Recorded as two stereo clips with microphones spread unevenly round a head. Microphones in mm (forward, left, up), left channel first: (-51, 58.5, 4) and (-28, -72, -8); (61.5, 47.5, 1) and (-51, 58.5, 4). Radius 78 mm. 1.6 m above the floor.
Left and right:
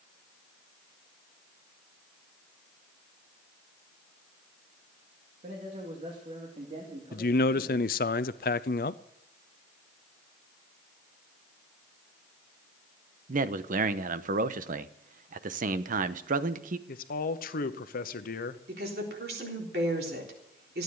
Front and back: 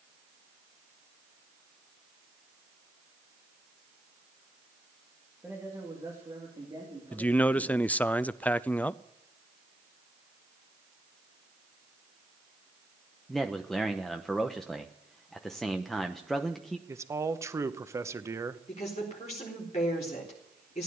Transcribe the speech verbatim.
Did you notice any signs of packing up? Ned was glaring at him ferociously, at the same time struggling to keep... It's all true, Professor Dear. Because the person who bears it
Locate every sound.
5.4 s a man speaking: 105° right, 2 m; by 7.9 s 130° right, 4 m
7.1 s a man speaking: 70° left, 0.5 m
13.3 s a man speaking: 95° right, 0.9 m
16.9 s a man speaking: 110° left, 0.9 m
18.7 s a woman speaking: 55° right, 3.5 m